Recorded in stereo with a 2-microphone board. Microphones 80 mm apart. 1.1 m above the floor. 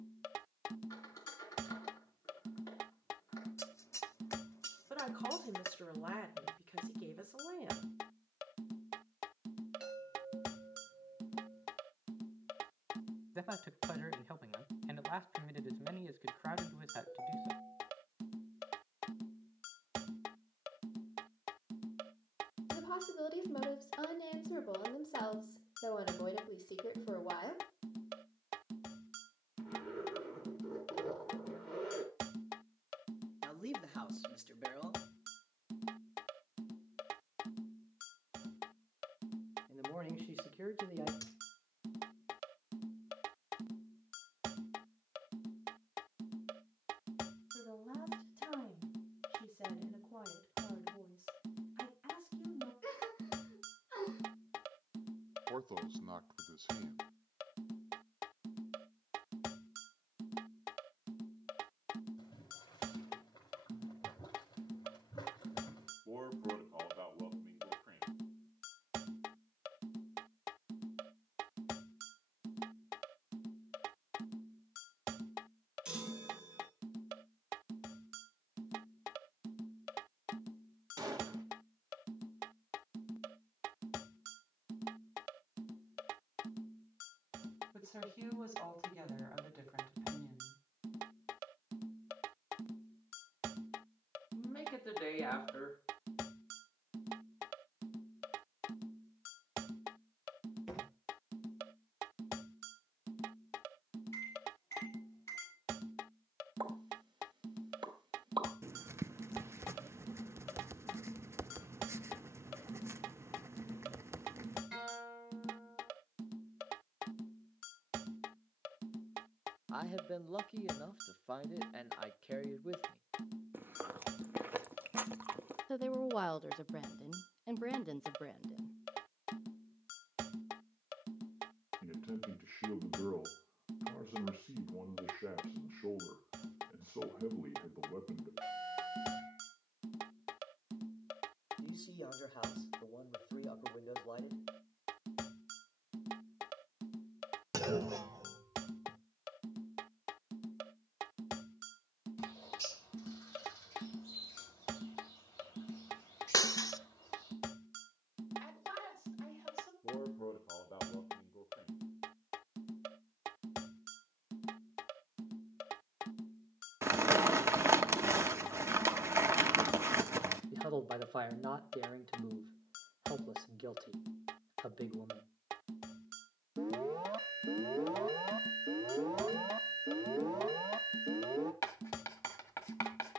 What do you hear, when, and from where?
0.9 s a squeak: 40° left (ahead or behind), 3.5 m
3.6 s scissors: 35° left (ahead or behind), 0.7 m
4.9 s a woman speaking: 20° right (ahead or behind), 3 m
9.8 s a chime: 10° right (ahead or behind), 6 m
13.3 s a man speaking: 25° right (ahead or behind), 1.1 m
17.1 s a ringtone: 30° left (ahead or behind), 5 m
22.7 s a woman speaking: 60° left (ahead or behind), 2.5 m
29.6 s a zipper: 5° left (ahead or behind), 9.5 m
33.4 s a man speaking: 5° right (ahead or behind), 2.5 m
39.7 s a man speaking: 20° right (ahead or behind), 1.6 m
41.2 s a dropped coin: 45° left (ahead or behind), 1.4 m
47.5 s a woman speaking: 20° right (ahead or behind), 7.5 m
52.8 s a gasp: 25° left (ahead or behind), 5.5 m
55.5 s a man speaking: 65° right (ahead or behind), 0.5 m
62.2 s boiling: 60° left (ahead or behind), 4.5 m
66.0 s a man speaking: 45° right (ahead or behind), 2.5 m
75.8 s a chime: 10° right (ahead or behind), 4.5 m
81.0 s a gunshot: 45° right (ahead or behind), 1.8 m
87.7 s a woman speaking: 25° right (ahead or behind), 7 m
94.4 s a woman speaking: 15° left (ahead or behind), 6 m
100.7 s a thud: centre (ahead or behind), 7.5 m
104.1 s a microwave: 40° left (ahead or behind), 6 m
106.6 s a pop: 75° right (ahead or behind), 1.9 m
108.6 s writing: 35° right (ahead or behind), 0.5 m
114.7 s a guitar: 5° right (ahead or behind), 7.5 m
119.7 s a man speaking: 10° right (ahead or behind), 0.6 m
123.5 s chewing: 20° right (ahead or behind), 0.7 m
125.7 s a woman speaking: 10° left (ahead or behind), 0.5 m
131.8 s a man speaking: 20° right (ahead or behind), 1.9 m
138.4 s an alarm: 5° right (ahead or behind), 5 m
141.6 s a man speaking: 70° left (ahead or behind), 1.8 m
147.5 s a clunk: 45° right (ahead or behind), 0.8 m
152.2 s a bird: 35° left (ahead or behind), 4 m
156.3 s breaking glass: 45° left (ahead or behind), 0.6 m
158.4 s a man speaking: 30° right (ahead or behind), 5 m
159.8 s a man speaking: 65° left (ahead or behind), 1.5 m
166.8 s crumpling: 35° right (ahead or behind), 0.8 m
170.5 s a man speaking: 65° right (ahead or behind), 1.2 m
176.6 s an alarm: 50° right (ahead or behind), 2.0 m
181.6 s writing: 35° left (ahead or behind), 1.9 m